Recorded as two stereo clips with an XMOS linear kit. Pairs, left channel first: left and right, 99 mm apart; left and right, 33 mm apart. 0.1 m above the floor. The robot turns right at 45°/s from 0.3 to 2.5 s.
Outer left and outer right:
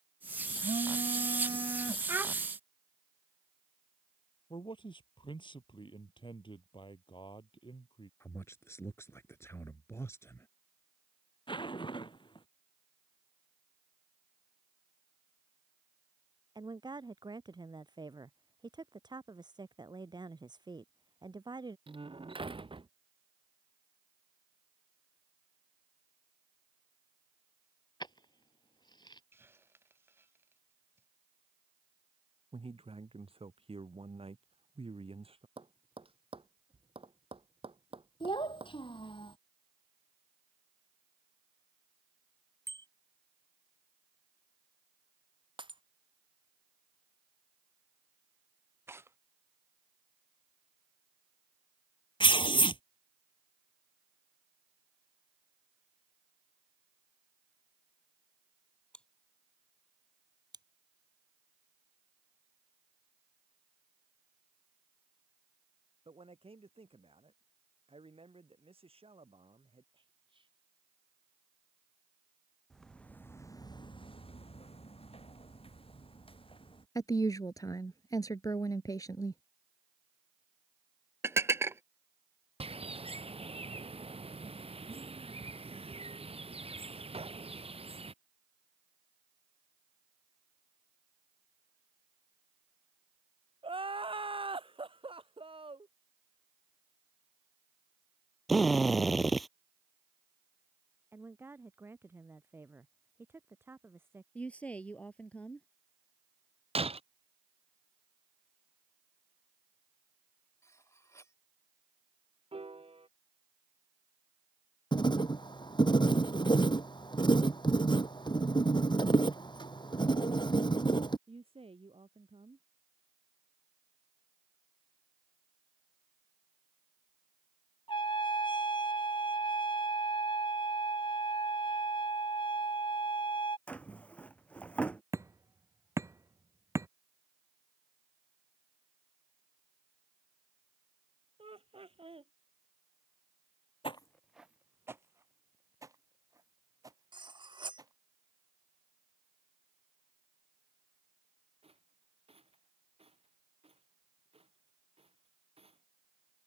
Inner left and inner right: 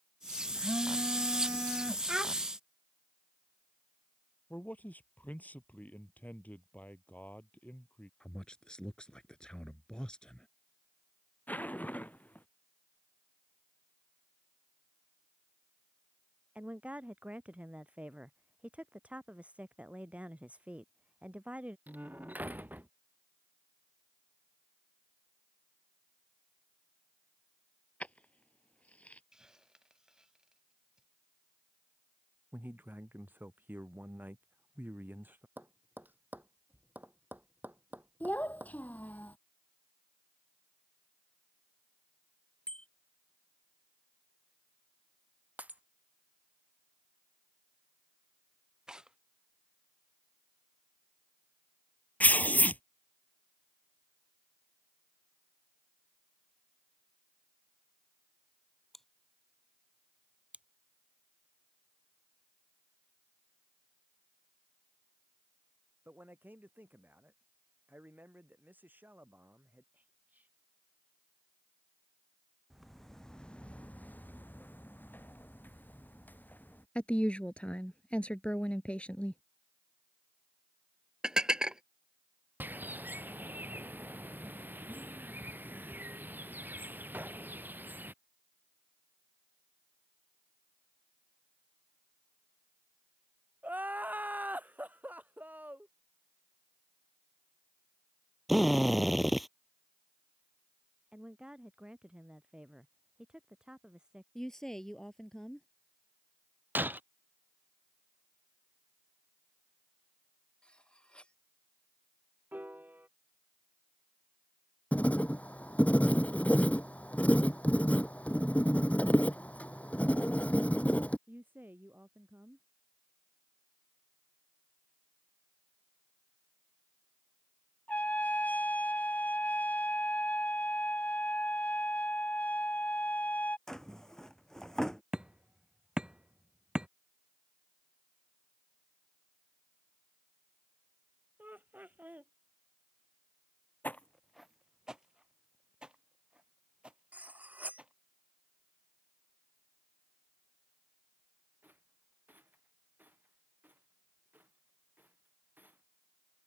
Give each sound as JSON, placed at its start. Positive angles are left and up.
{"t": 0.5, "sound": "a phone buzzing", "azimuth_deg": -85}
{"t": 2.1, "sound": "a child speaking", "side_deg": -25}
{"t": 4.5, "sound": "a man speaking", "side_deg": 55}
{"t": 8.2, "sound": "a man speaking", "side_deg": 30}
{"t": 11.5, "sound": "a zipper", "side_deg": 55}
{"t": 16.6, "sound": "a woman speaking", "side_deg": -45}
{"t": 21.9, "sound": "a door slam", "side_deg": -60}
{"t": 28.0, "sound": "keys jangling", "side_deg": 50}
{"t": 29.3, "sound": "a hiss", "side_deg": -25}
{"t": 32.5, "sound": "a man speaking", "side_deg": -75}
{"t": 35.6, "sound": "tapping", "side_deg": -70}
{"t": 38.2, "sound": "a child speaking", "side_deg": 60}
{"t": 42.7, "sound": "a bicycle bell", "side_deg": 25}
{"t": 45.6, "sound": "breaking glass", "side_deg": -55}
{"t": 48.9, "sound": "tearing paper", "side_deg": -25}
{"t": 52.2, "sound": "tearing paper", "side_deg": 60}
{"t": 58.9, "sound": "chewing", "side_deg": 10}
{"t": 60.5, "sound": "scissors", "side_deg": -45}
{"t": 66.0, "sound": "a man speaking", "side_deg": -75}
{"t": 69.9, "sound": "whispering", "side_deg": -60}
{"t": 72.7, "sound": "footsteps", "side_deg": 0}
{"t": 77.0, "sound": "a woman speaking", "side_deg": 40}
{"t": 81.2, "sound": "dishes clattering", "side_deg": -25}
{"t": 82.6, "sound": "a bird", "side_deg": -85}
{"t": 87.1, "sound": "a gunshot", "side_deg": -85}
{"t": 93.6, "sound": "crying", "side_deg": -65}
{"t": 98.5, "sound": "a drill", "side_deg": 0}
{"t": 101.1, "sound": "a woman speaking", "side_deg": -25}
{"t": 104.3, "sound": "a woman speaking", "side_deg": 15}
{"t": 106.8, "sound": "breaking glass", "side_deg": -85}
{"t": 110.6, "sound": "cutlery clinking", "side_deg": 30}
{"t": 112.5, "sound": "a piano", "side_deg": -75}
{"t": 114.9, "sound": "writing", "side_deg": 50}
{"t": 121.3, "sound": "a woman speaking", "side_deg": -75}
{"t": 127.9, "sound": "a trumpet", "side_deg": 60}
{"t": 133.7, "sound": "a drawer", "side_deg": 15}
{"t": 135.1, "sound": "hammering", "side_deg": -30}
{"t": 141.4, "sound": "laughter", "side_deg": -70}
{"t": 143.8, "sound": "footsteps", "side_deg": 70}
{"t": 147.1, "sound": "cutlery clinking", "side_deg": -55}
{"t": 151.6, "sound": "a rattle", "side_deg": -85}